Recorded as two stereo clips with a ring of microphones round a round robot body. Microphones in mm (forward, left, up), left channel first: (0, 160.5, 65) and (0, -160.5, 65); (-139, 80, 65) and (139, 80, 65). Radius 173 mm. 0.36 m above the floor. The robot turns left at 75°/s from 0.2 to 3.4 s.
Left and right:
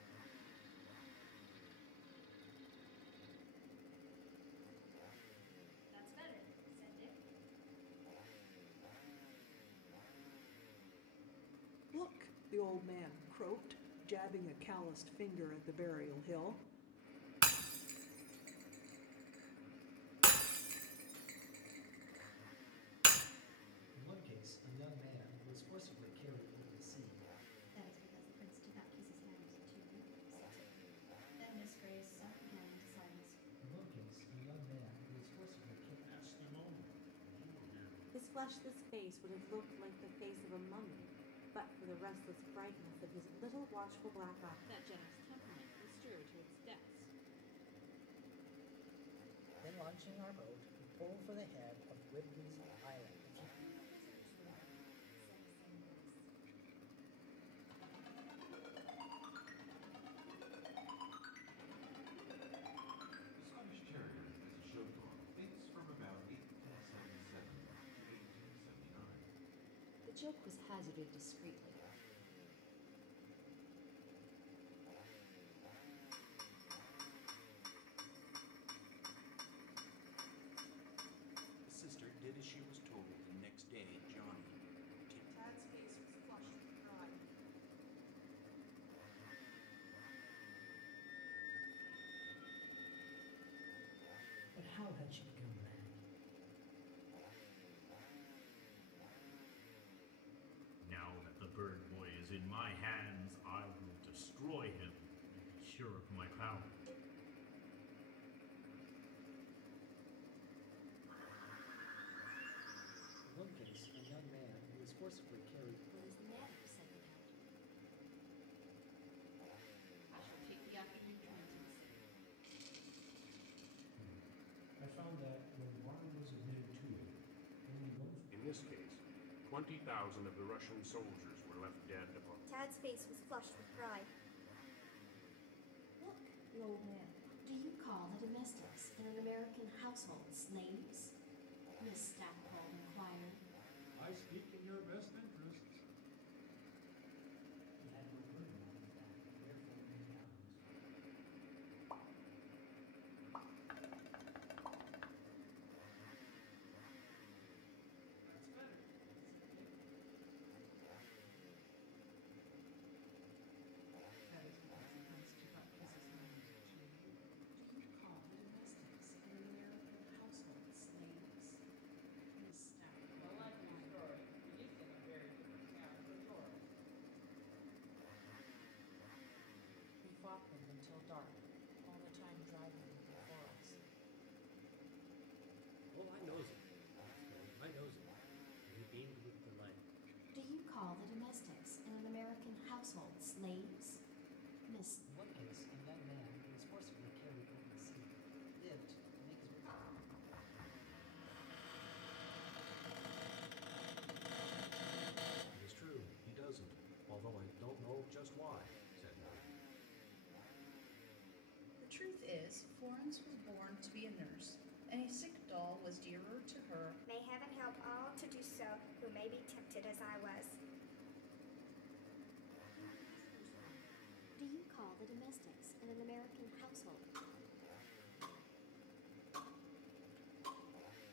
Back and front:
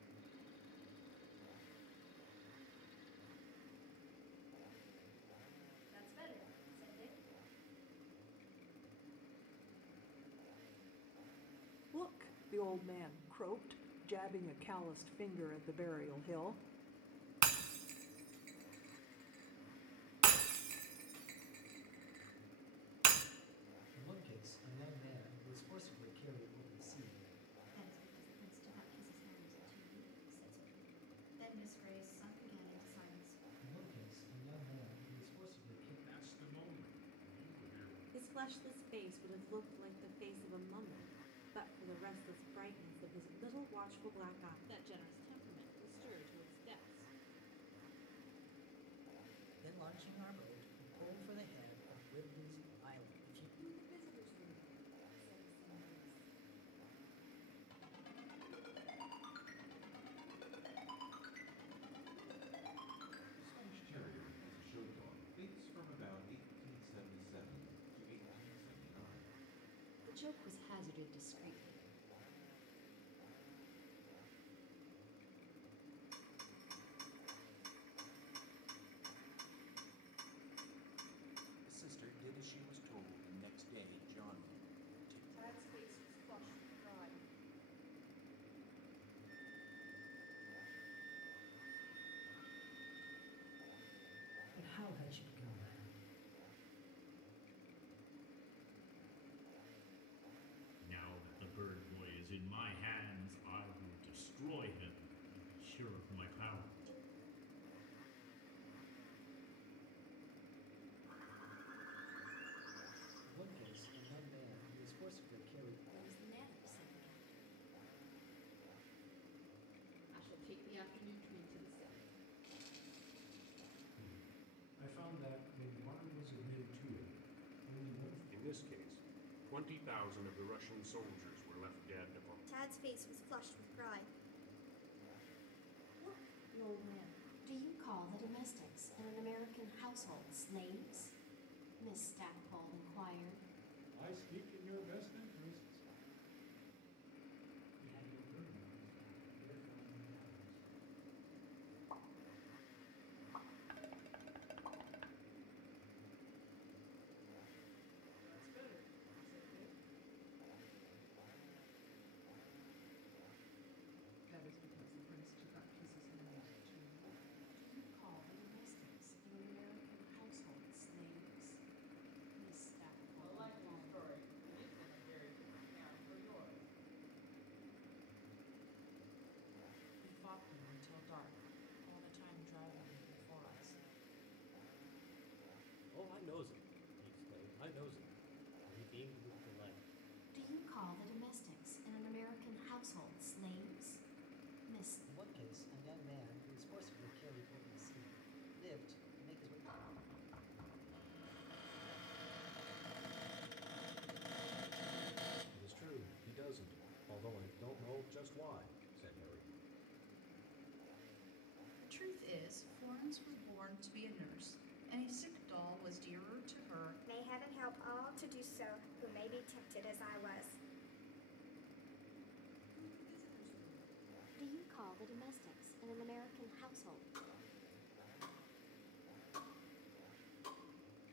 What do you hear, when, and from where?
5.9 s a woman speaking: 95° right, 5 m
11.9 s a woman speaking: 100° left, 1.0 m
17.4 s breaking glass: 40° right, 1.0 m
23.9 s a man speaking: 140° right, 3.5 m
27.7 s a woman speaking: 155° left, 5 m
33.6 s a man speaking: 175° right, 7 m
36.0 s a man speaking: 160° right, 6 m
38.1 s a woman speaking: 20° right, 0.9 m
44.7 s a woman speaking: 40° right, 0.9 m
49.6 s a man speaking: 10° right, 1.3 m
53.6 s a woman speaking: 105° right, 5 m
57.7 s a ringtone: 145° left, 8.5 m
63.4 s a man speaking: 120° right, 3.5 m
70.0 s a woman speaking: 15° right, 1.1 m
76.1 s a rattle: 25° right, 1.6 m
81.7 s a man speaking: 75° left, 2 m
85.3 s a woman speaking: 105° right, 7 m
89.3 s a flute: 155° left, 3.5 m
94.5 s a man speaking: 155° right, 3 m
100.8 s a man speaking: 120° left, 4 m
106.9 s a cowbell: 45° right, 0.7 m
111.1 s a bird: 140° right, 4 m
113.3 s a man speaking: 35° left, 1.7 m
115.9 s a woman speaking: 160° right, 1.5 m
120.1 s a woman speaking: 115° right, 5 m
122.4 s frying: 120° right, 3.5 m
124.0 s a man speaking: 155° right, 5.5 m
128.3 s a man speaking: 40° left, 1.6 m
132.5 s a woman speaking: 170° right, 1.2 m
136.0 s a woman speaking: 165° right, 2 m
137.4 s a woman speaking: 140° right, 2.5 m
143.9 s a man speaking: 60° right, 2.5 m
147.8 s a man speaking: 145° left, 7 m
151.9 s a pop: 175° left, 2 m
153.7 s dishes clattering: 50° left, 0.8 m
158.2 s a woman speaking: 125° right, 5.5 m
164.3 s a woman speaking: 130° right, 4 m
167.5 s a woman speaking: 140° right, 3.5 m
173.2 s a woman speaking: 165° left, 4.5 m
180.0 s a woman speaking: 165° right, 1.8 m
185.9 s a man speaking: 125° right, 1.3 m
190.3 s a woman speaking: 165° left, 3 m
195.1 s a man speaking: 95° left, 3 m
199.7 s a cupboard door: 105° left, 3 m
205.5 s a man speaking: 115° left, 1.6 m
211.8 s a woman speaking: 30° right, 1.5 m
217.1 s a woman speaking: 140° left, 1.3 m
222.7 s a woman speaking: 140° left, 6 m
224.4 s a woman speaking: 80° left, 0.8 m
227.1 s a pop: 135° right, 4.5 m